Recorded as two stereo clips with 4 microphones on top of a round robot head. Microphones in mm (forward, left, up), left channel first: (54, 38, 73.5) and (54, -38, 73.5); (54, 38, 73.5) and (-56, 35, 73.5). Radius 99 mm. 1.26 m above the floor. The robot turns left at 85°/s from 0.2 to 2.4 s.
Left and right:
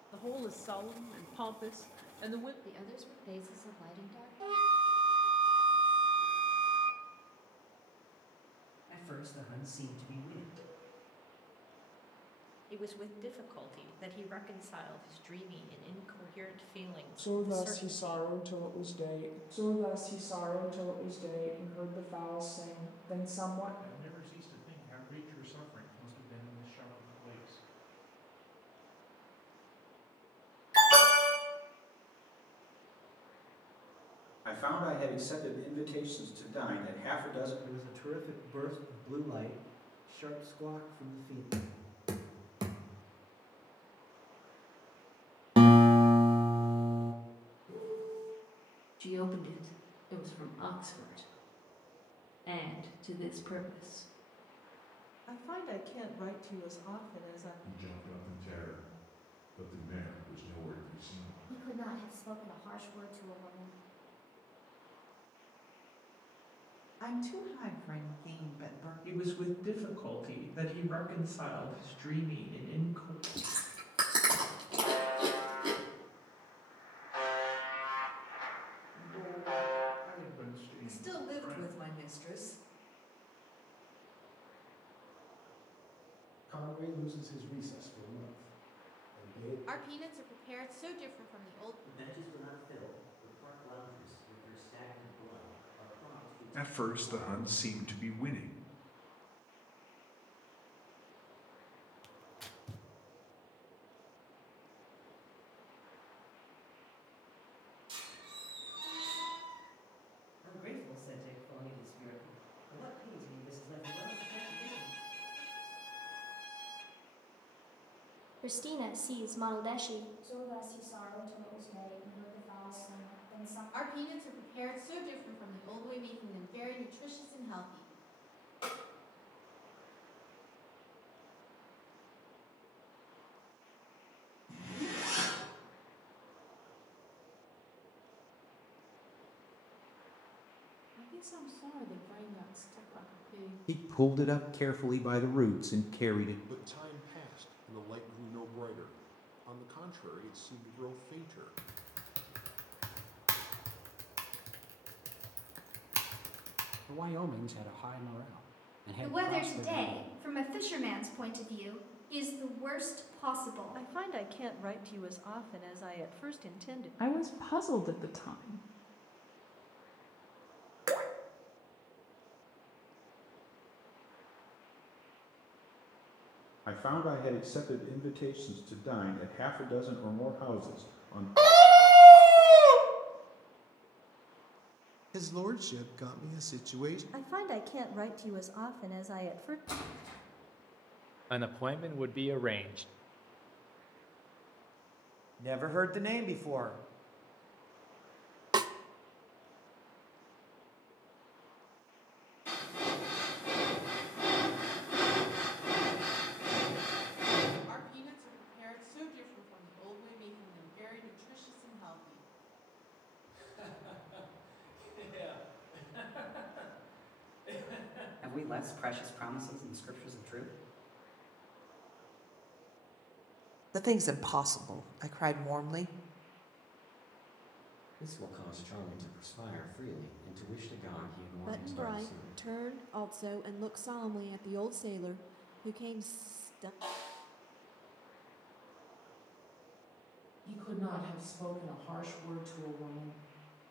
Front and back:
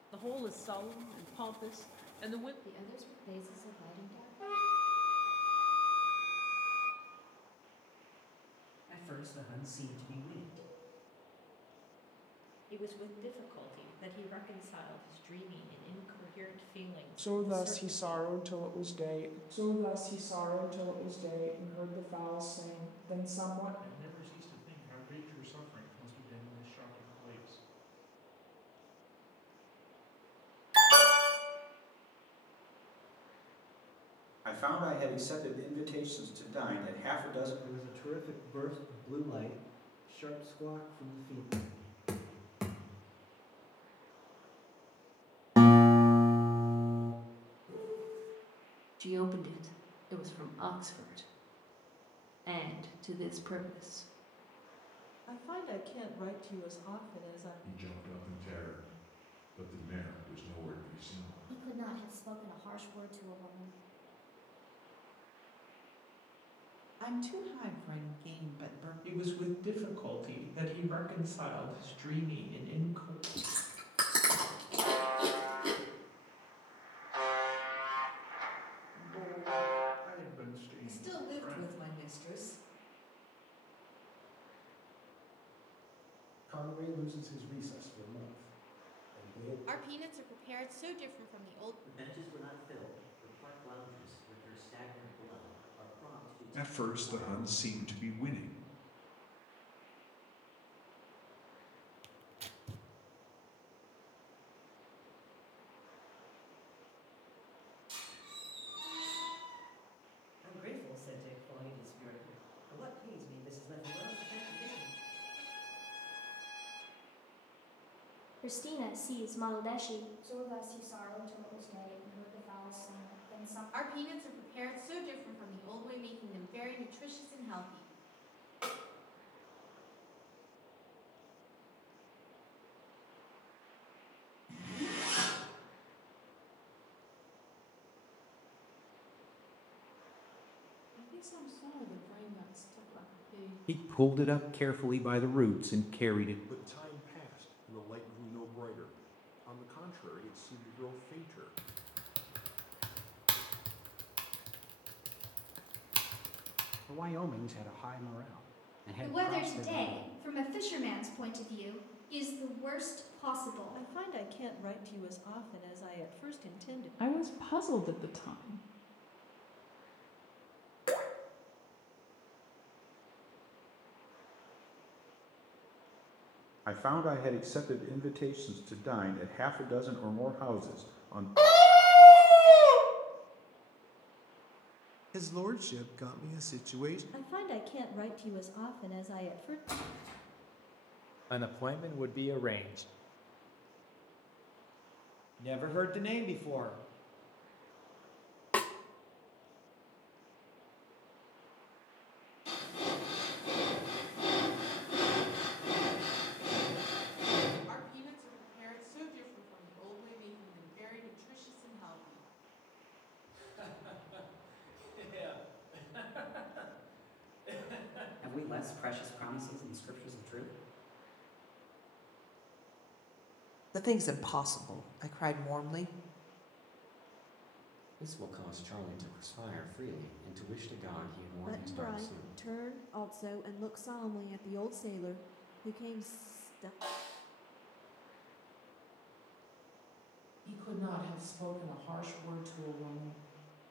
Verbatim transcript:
The whole is solemn and pompous, and the women... The others were phases of light and dark. At first, the Huns seemed to be winning. It was with difficulty that he reconciled his dreamy and incoherent feelings. So thus he sorrowed till it was day. So thus he sorrowed till it was day, and heard the fowls sing. Then somewhat... I never ceased to think how great your suffering must have been in this Charlotte place. I found I had accepted invitations to dine at half a dozen. There was a terrific burst of blue light, sharp squawk from the feet. She opened it. It was from Oxford, and to this purpose. I find I can't write to you as often as I... He jumped up in terror, but the mayor was nowhere to be seen. He could not have spoken a harsh word to a woman. I'm too high for any game, but Burke... It was with difficulty that he reconciled his dreamy and incoherent... I still lived with my mistress. Conway loses his recess for a month. Our peanuts are prepared so different from the old... The benches were not filled. The park lounges, with their stagnant glow, are prompts to... At first, the Huns seemed to be winning. I'm grateful, said Dick, falling into spirit. But what pains me, this is left well protected. Christina sees Monaldeschi. So thus he sorrowed till it was day, and heard the fowls sing. Then some... Our peanuts are prepared so different from the old way, making them very nutritious and healthy. I guess I'm sorry the brain got stuck like a pig. He pulled it up carefully by the roots and carried it. But time passed, and the light grew no brighter. On the contrary, it seemed to grow fainter. The Wyomings had a high morale. And had the weather today, from a fisherman's point of view, is the worst possible. I find I can't write to you as often as I at first intended. I was puzzled at the time. I found I had accepted invitations to dine at half a dozen or more houses on... His lordship got me a situation. I find I can't write to you as often as I at first... An appointment would be arranged. Never heard the name before. Have we less precious promises in the scriptures of truth? The thing's impossible, I cried warmly. This will cause Charlie to perspire freely and to wish to God he had more things to soon. Turned also and looked solemnly at the old sailor who came step. He could not have spoken a harsh word to a woman.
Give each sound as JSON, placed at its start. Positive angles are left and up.
{"t": 0.1, "sound": "a woman speaking", "azimuth_deg": 90, "distance_m": 0.5}
{"t": 2.6, "sound": "a woman speaking", "azimuth_deg": -10, "distance_m": 2.0}
{"t": 4.4, "sound": "a flute", "azimuth_deg": -80, "distance_m": 0.5}
{"t": 8.9, "sound": "a man speaking", "azimuth_deg": 60, "distance_m": 3.5}
{"t": 10.6, "sound": "a cowbell", "azimuth_deg": 5, "distance_m": 4.0}
{"t": 12.7, "sound": "a woman speaking", "azimuth_deg": -5, "distance_m": 1.8}
{"t": 17.2, "sound": "a woman speaking", "azimuth_deg": 100, "distance_m": 1.0}
{"t": 19.5, "sound": "a woman speaking", "azimuth_deg": 175, "distance_m": 1.8}
{"t": 23.8, "sound": "a man speaking", "azimuth_deg": 120, "distance_m": 5.5}
{"t": 30.7, "sound": "an alarm", "azimuth_deg": 140, "distance_m": 3.0}
{"t": 34.5, "sound": "a man speaking", "azimuth_deg": 125, "distance_m": 2.5}
{"t": 37.6, "sound": "a man speaking", "azimuth_deg": -55, "distance_m": 2.5}
{"t": 41.5, "sound": "knocking", "azimuth_deg": -95, "distance_m": 0.6}
{"t": 45.6, "sound": "a guitar", "azimuth_deg": -110, "distance_m": 0.6}
{"t": 47.7, "sound": "a piano", "azimuth_deg": 110, "distance_m": 3.5}
{"t": 49.0, "sound": "a woman speaking", "azimuth_deg": 125, "distance_m": 1.4}
{"t": 55.3, "sound": "a woman speaking", "azimuth_deg": 50, "distance_m": 1.7}
{"t": 57.6, "sound": "a man speaking", "azimuth_deg": 85, "distance_m": 3.0}
{"t": 61.5, "sound": "a woman speaking", "azimuth_deg": 155, "distance_m": 2.0}
{"t": 67.0, "sound": "a woman speaking", "azimuth_deg": 145, "distance_m": 1.6}
{"t": 69.0, "sound": "a woman speaking", "azimuth_deg": 150, "distance_m": 3.0}
{"t": 73.2, "sound": "chewing", "azimuth_deg": -125, "distance_m": 1.4}
{"t": 74.8, "sound": "a buzzer", "azimuth_deg": 130, "distance_m": 2.0}
{"t": 78.9, "sound": "a man speaking", "azimuth_deg": 125, "distance_m": 5.0}
{"t": 80.8, "sound": "a woman speaking", "azimuth_deg": 35, "distance_m": 3.5}
{"t": 86.5, "sound": "a man speaking", "azimuth_deg": 115, "distance_m": 5.0}
{"t": 89.7, "sound": "a woman speaking", "azimuth_deg": -175, "distance_m": 0.7}
{"t": 91.8, "sound": "a man speaking", "azimuth_deg": 85, "distance_m": 3.0}
{"t": 96.5, "sound": "a man speaking", "azimuth_deg": 20, "distance_m": 1.4}
{"t": 102.0, "sound": "tearing paper", "azimuth_deg": 175, "distance_m": 0.6}
{"t": 107.9, "sound": "a squeak", "azimuth_deg": -125, "distance_m": 1.0}
{"t": 110.4, "sound": "a man speaking", "azimuth_deg": 115, "distance_m": 5.5}
{"t": 113.8, "sound": "a violin", "azimuth_deg": 30, "distance_m": 1.3}
{"t": 118.4, "sound": "a woman speaking", "azimuth_deg": -65, "distance_m": 1.0}
{"t": 120.2, "sound": "a woman speaking", "azimuth_deg": 105, "distance_m": 4.0}
{"t": 123.7, "sound": "a woman speaking", "azimuth_deg": 105, "distance_m": 3.5}
{"t": 128.6, "sound": "a snare drum", "azimuth_deg": 100, "distance_m": 3.0}
{"t": 134.5, "sound": "a zipper", "azimuth_deg": 110, "distance_m": 4.5}
{"t": 141.0, "sound": "a woman speaking", "azimuth_deg": -15, "distance_m": 2.5}
{"t": 143.7, "sound": "a man speaking", "azimuth_deg": 70, "distance_m": 0.5}
{"t": 146.5, "sound": "a man speaking", "azimuth_deg": -70, "distance_m": 1.0}
{"t": 151.6, "sound": "typing on a keyboard", "azimuth_deg": -140, "distance_m": 0.7}
{"t": 156.9, "sound": "a man speaking", "azimuth_deg": -95, "distance_m": 0.7}
{"t": 159.0, "sound": "a woman speaking", "azimuth_deg": -25, "distance_m": 2.0}
{"t": 163.8, "sound": "a woman speaking", "azimuth_deg": -15, "distance_m": 0.9}
{"t": 167.0, "sound": "a woman speaking", "azimuth_deg": 40, "distance_m": 0.6}
{"t": 170.9, "sound": "dripping", "azimuth_deg": -55, "distance_m": 0.8}
{"t": 176.7, "sound": "a man speaking", "azimuth_deg": 115, "distance_m": 0.6}
{"t": 181.4, "sound": "a scream", "azimuth_deg": -60, "distance_m": 1.1}
{"t": 185.1, "sound": "a man speaking", "azimuth_deg": -120, "distance_m": 0.6}
{"t": 187.1, "sound": "a woman speaking", "azimuth_deg": -45, "distance_m": 0.7}
{"t": 189.7, "sound": "a splash", "azimuth_deg": 65, "distance_m": 3.5}
{"t": 191.3, "sound": "a man speaking", "azimuth_deg": -25, "distance_m": 0.6}
{"t": 195.4, "sound": "a man speaking", "azimuth_deg": -35, "distance_m": 0.8}
{"t": 198.5, "sound": "a snare drum", "azimuth_deg": -75, "distance_m": 0.5}
{"t": 202.4, "sound": "breathing", "azimuth_deg": 30, "distance_m": 3.5}
{"t": 207.7, "sound": "a woman speaking", "azimuth_deg": 65, "distance_m": 3.0}
{"t": 213.3, "sound": "laughter", "azimuth_deg": 130, "distance_m": 5.0}
{"t": 218.2, "sound": "a man speaking", "azimuth_deg": -15, "distance_m": 3.0}
{"t": 223.7, "sound": "a woman speaking", "azimuth_deg": -55, "distance_m": 0.6}
{"t": 228.0, "sound": "a man speaking", "azimuth_deg": 125, "distance_m": 1.5}
{"t": 231.5, "sound": "a woman speaking", "azimuth_deg": -60, "distance_m": 0.5}
{"t": 236.8, "sound": "a snare drum", "azimuth_deg": 125, "distance_m": 5.5}
{"t": 240.4, "sound": "a woman speaking", "azimuth_deg": 170, "distance_m": 3.0}